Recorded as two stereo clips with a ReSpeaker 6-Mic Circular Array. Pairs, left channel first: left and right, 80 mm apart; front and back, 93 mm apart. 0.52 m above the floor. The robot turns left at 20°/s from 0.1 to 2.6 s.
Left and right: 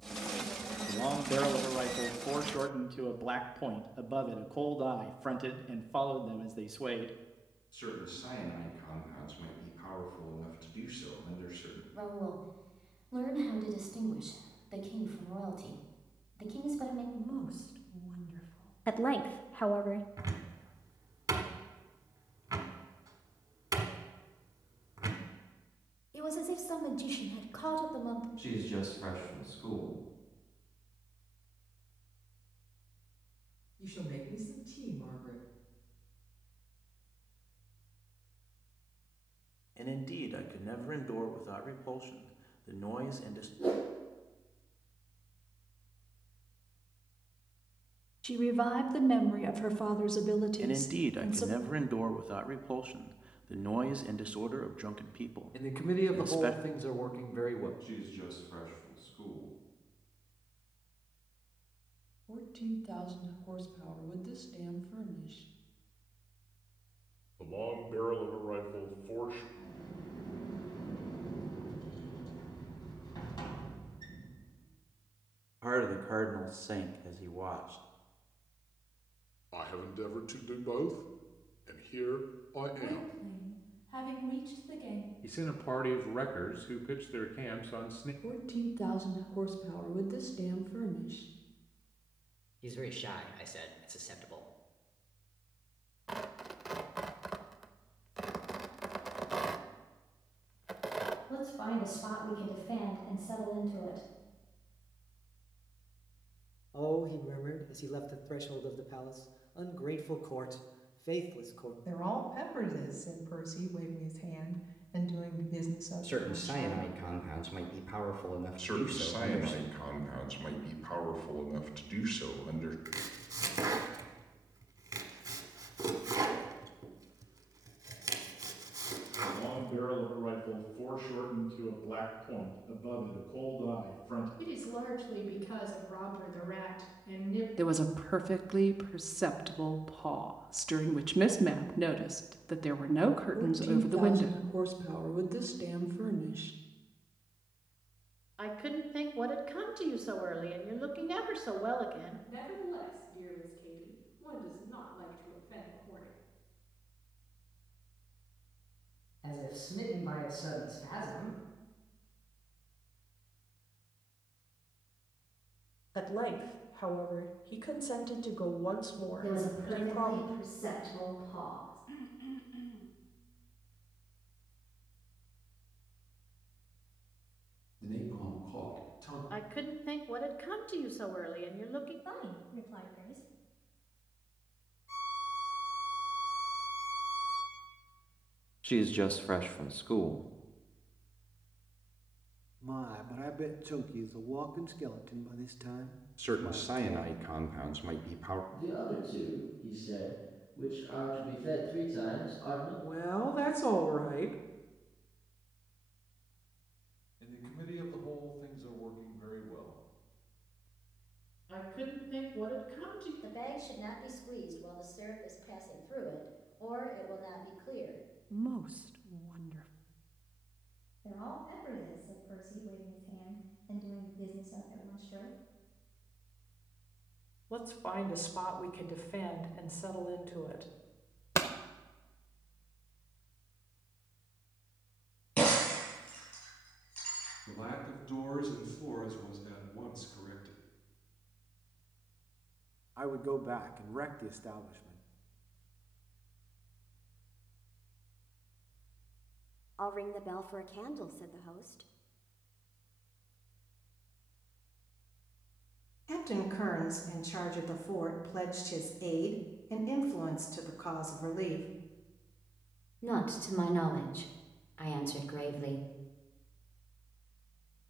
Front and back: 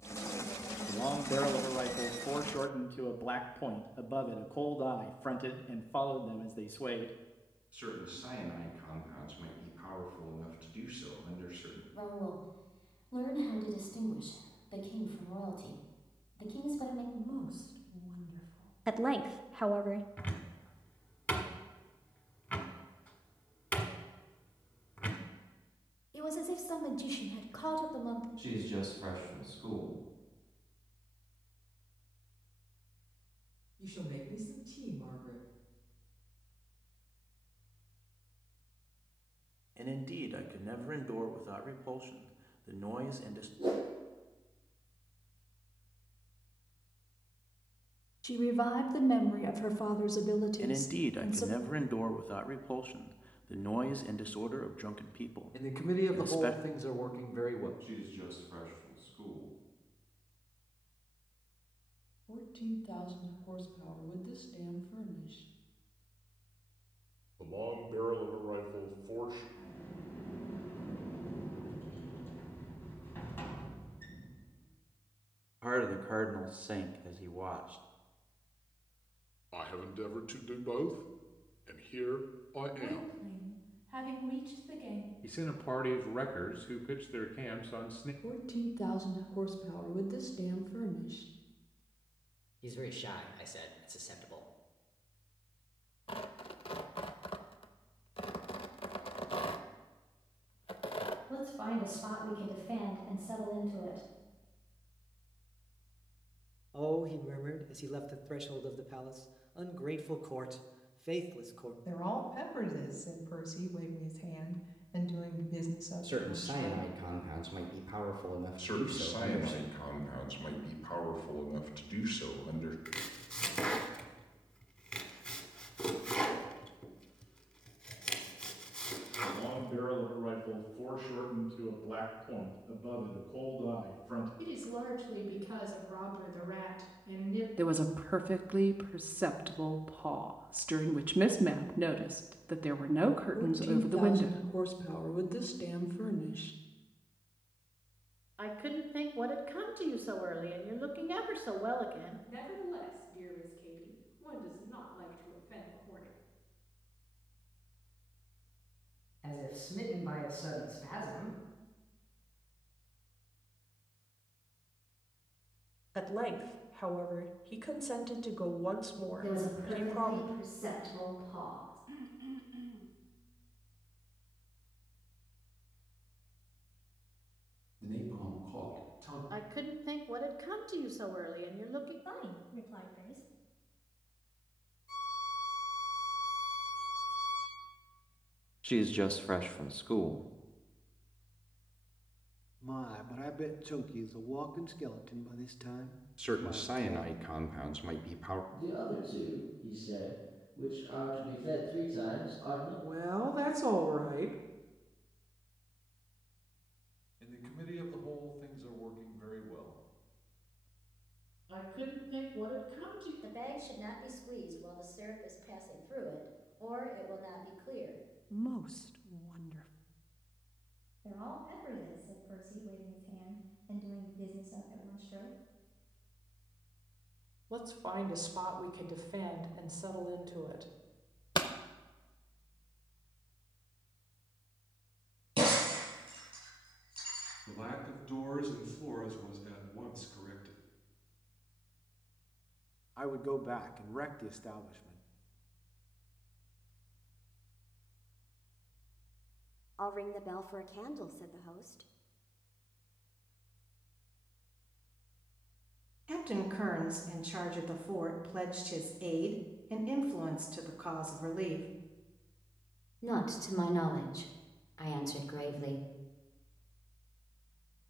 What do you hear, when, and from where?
0.9 s a man speaking: 20° left, 0.7 m; by 7.1 s 15° right, 0.7 m
7.7 s a man speaking: 105° left, 4.5 m
11.9 s a woman speaking: 5° right, 2.5 m
17.1 s a woman speaking: 170° left, 2.5 m
18.9 s a woman speaking: 110° left, 0.6 m
20.2 s a cupboard door: 65° right, 1.3 m
26.1 s a woman speaking: 45° left, 1.8 m
28.4 s a man speaking: 135° left, 4.5 m
33.8 s a woman speaking: 135° left, 7 m
39.8 s a man speaking: 130° left, 1.2 m
43.6 s a whoosh: 160° left, 7 m
48.2 s a woman speaking: 15° left, 1.1 m
50.6 s a man speaking: 45° right, 0.6 m
55.5 s a man speaking: 40° left, 1.3 m
57.8 s a man speaking: 115° left, 4 m
62.3 s a woman speaking: straight ahead, 2.5 m
67.4 s a man speaking: 155° left, 2 m
69.6 s a sliding door: 65° left, 2.5 m
75.6 s a man speaking: 115° right, 0.8 m
79.5 s a man speaking: 70° left, 1.1 m
82.7 s a woman speaking: 100° left, 4 m
85.2 s a man speaking: 55° left, 0.8 m
88.2 s a woman speaking: 40° left, 1.4 m
92.6 s a man speaking: 15° left, 1.6 m
96.1 s tearing paper: straight ahead, 0.6 m
101.3 s a woman speaking: 110° left, 2.5 m
106.7 s a man speaking: 95° left, 1.1 m
111.8 s a woman speaking: 45° left, 2.5 m
116.0 s a man speaking: 170° left, 1.2 m
118.6 s a man speaking: 10° left, 2 m
122.8 s chopping: 75° right, 1.2 m
129.2 s a man speaking: 100° left, 7 m
134.4 s a woman speaking: 125° left, 4.5 m
137.6 s a woman speaking: 165° right, 0.6 m
143.3 s a woman speaking: 55° right, 1.3 m
148.4 s a woman speaking: 145° right, 1.2 m
152.3 s a woman speaking: 60° left, 6 m
159.2 s a man speaking: 75° left, 4.5 m
165.9 s a woman speaking: 85° left, 1.6 m
169.2 s a woman speaking: 110° left, 5.5 m
171.9 s throat clearing: 130° left, 1.8 m
177.8 s a man speaking: 115° left, 5 m
179.3 s a woman speaking: 150° left, 1.2 m
182.1 s a woman speaking: 50° left, 3.5 m
184.9 s a violin: 40° left, 2.5 m
188.6 s a man speaking: 55° left, 0.6 m
192.6 s a man speaking: 65° right, 0.9 m
196.2 s a man speaking: 100° right, 0.8 m
198.5 s a man speaking: 155° left, 5 m
202.8 s a woman speaking: 140° left, 1.0 m
207.2 s a man speaking: 85° left, 3 m
211.5 s a woman speaking: 165° left, 6 m
213.2 s a woman speaking: 120° left, 2.5 m
218.3 s a woman speaking: 70° right, 0.6 m
221.0 s a woman speaking: 115° left, 2 m
227.5 s a woman speaking: 150° left, 1.5 m
231.3 s a pop: 35° left, 0.7 m
235.4 s breaking glass: 160° left, 6 m
237.5 s a man speaking: 80° left, 3.5 m
243.0 s a man speaking: 75° right, 0.8 m
249.8 s a woman speaking: 40° left, 0.8 m
256.1 s a woman speaking: 110° left, 1.6 m
263.0 s a woman speaking: 35° left, 1.9 m